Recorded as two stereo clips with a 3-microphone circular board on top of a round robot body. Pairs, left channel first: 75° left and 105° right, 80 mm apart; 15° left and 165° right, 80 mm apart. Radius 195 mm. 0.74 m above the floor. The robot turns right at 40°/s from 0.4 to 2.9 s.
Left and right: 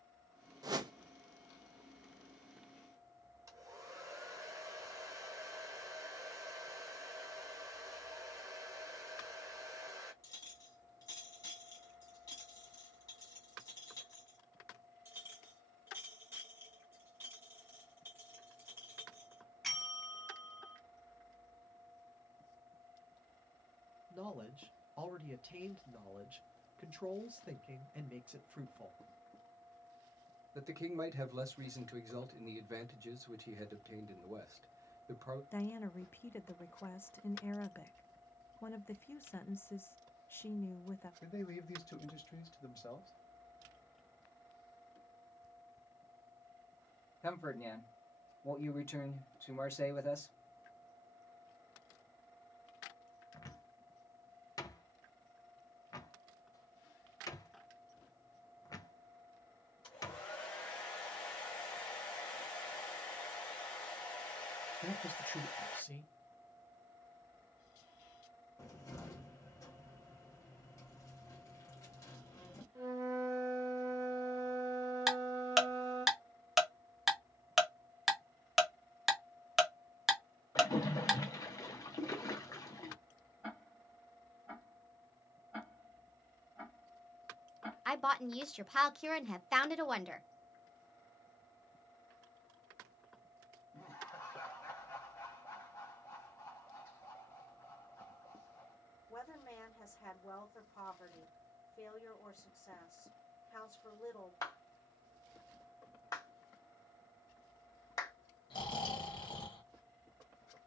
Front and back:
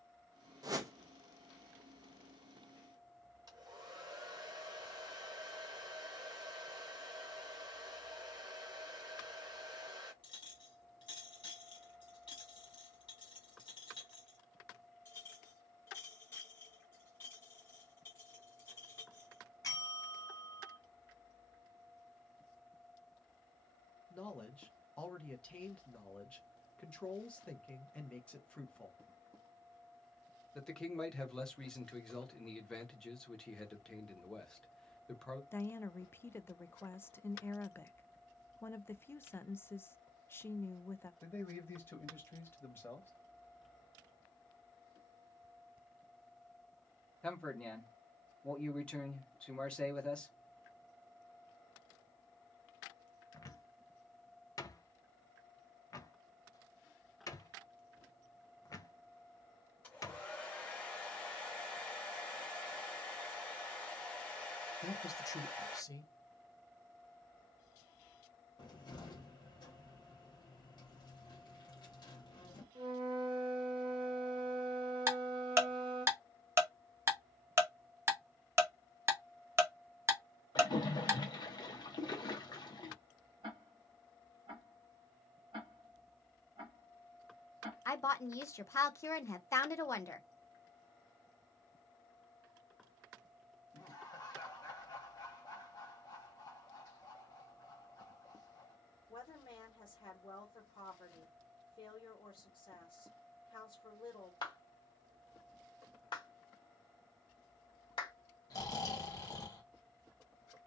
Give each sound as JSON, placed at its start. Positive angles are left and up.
{"t": 0.6, "sound": "a whoosh", "azimuth_deg": -135, "distance_m": 0.6}
{"t": 3.5, "sound": "a hair dryer", "azimuth_deg": -145, "distance_m": 0.9}
{"t": 10.2, "sound": "a clink", "azimuth_deg": 30, "distance_m": 1.5}
{"t": 15.1, "sound": "a clink", "azimuth_deg": -45, "distance_m": 1.4}
{"t": 19.6, "sound": "a bell", "azimuth_deg": -15, "distance_m": 1.0}
{"t": 24.1, "sound": "a man speaking", "azimuth_deg": -50, "distance_m": 1.0}
{"t": 30.6, "sound": "a man speaking", "azimuth_deg": -65, "distance_m": 0.9}
{"t": 35.5, "sound": "a woman speaking", "azimuth_deg": 45, "distance_m": 0.5}
{"t": 41.2, "sound": "a man speaking", "azimuth_deg": 70, "distance_m": 1.3}
{"t": 47.2, "sound": "a man speaking", "azimuth_deg": 85, "distance_m": 1.2}
{"t": 53.3, "sound": "a cupboard door", "azimuth_deg": 50, "distance_m": 0.6}
{"t": 59.8, "sound": "a hair dryer", "azimuth_deg": 90, "distance_m": 0.6}
{"t": 64.8, "sound": "a man speaking", "azimuth_deg": 15, "distance_m": 0.6}
{"t": 68.6, "sound": "a cupboard door", "azimuth_deg": 35, "distance_m": 1.0}
{"t": 72.8, "sound": "a flute", "azimuth_deg": -155, "distance_m": 0.6}
{"t": 75.1, "sound": "ticking", "azimuth_deg": 170, "distance_m": 1.1}
{"t": 80.5, "sound": "a splash", "azimuth_deg": 35, "distance_m": 0.9}
{"t": 83.4, "sound": "ticking", "azimuth_deg": 180, "distance_m": 0.8}
{"t": 87.8, "sound": "a woman speaking", "azimuth_deg": -20, "distance_m": 0.6}
{"t": 93.7, "sound": "laughter", "azimuth_deg": 25, "distance_m": 1.0}
{"t": 99.1, "sound": "a woman speaking", "azimuth_deg": 35, "distance_m": 1.3}
{"t": 104.4, "sound": "a clap", "azimuth_deg": 35, "distance_m": 1.2}
{"t": 108.5, "sound": "snoring", "azimuth_deg": 60, "distance_m": 1.1}